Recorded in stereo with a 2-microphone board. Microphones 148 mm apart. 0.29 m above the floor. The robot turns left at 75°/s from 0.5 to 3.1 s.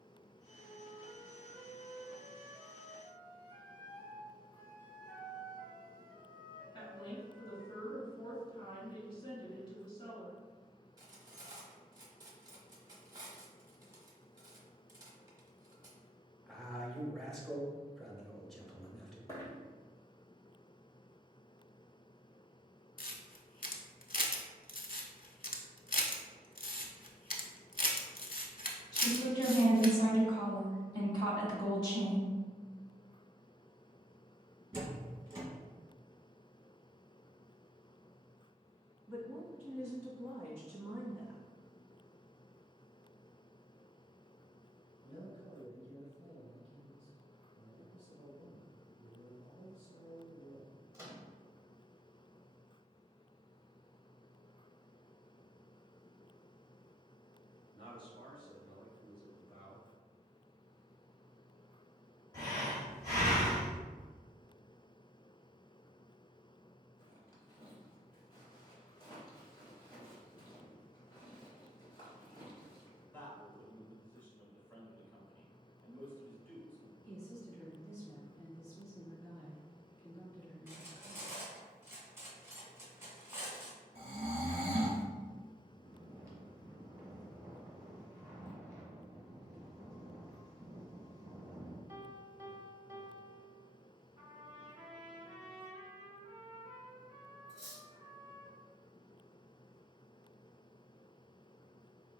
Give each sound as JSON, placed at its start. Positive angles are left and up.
{"t": 0.5, "sound": "a flute", "azimuth_deg": -5, "distance_m": 1.2}
{"t": 6.7, "sound": "a woman speaking", "side_deg": 35, "distance_m": 1.7}
{"t": 11.0, "sound": "cutlery clinking", "side_deg": -30, "distance_m": 0.9}
{"t": 16.5, "sound": "a man speaking", "side_deg": 0, "distance_m": 0.9}
{"t": 19.3, "sound": "a dropped coin", "side_deg": 15, "distance_m": 1.4}
{"t": 23.0, "sound": "a camera shutter", "side_deg": 70, "distance_m": 0.5}
{"t": 28.9, "sound": "a woman speaking", "side_deg": 30, "distance_m": 1.3}
{"t": 34.7, "sound": "a door slam", "side_deg": -25, "distance_m": 1.4}
{"t": 39.1, "sound": "a woman speaking", "side_deg": -15, "distance_m": 1.6}
{"t": 45.0, "sound": "a man speaking", "side_deg": 40, "distance_m": 1.8}
{"t": 50.9, "sound": "a microwave", "side_deg": -20, "distance_m": 0.9}
{"t": 57.7, "sound": "a man speaking", "side_deg": 35, "distance_m": 1.8}
{"t": 62.3, "sound": "breathing", "side_deg": 25, "distance_m": 1.4}
{"t": 67.0, "sound": "a zipper", "side_deg": 30, "distance_m": 0.9}
{"t": 73.1, "sound": "a man speaking", "side_deg": 15, "distance_m": 0.9}
{"t": 77.0, "sound": "a woman speaking", "side_deg": 20, "distance_m": 1.9}
{"t": 80.7, "sound": "cutlery clinking", "side_deg": -15, "distance_m": 1.2}
{"t": 84.0, "sound": "snoring", "side_deg": -45, "distance_m": 0.8}
{"t": 85.7, "sound": "snoring", "side_deg": -20, "distance_m": 1.2}
{"t": 91.9, "sound": "a piano", "side_deg": -20, "distance_m": 0.6}
{"t": 94.2, "sound": "a trumpet", "side_deg": -25, "distance_m": 1.1}
{"t": 97.5, "sound": "cutlery clinking", "side_deg": 0, "distance_m": 1.8}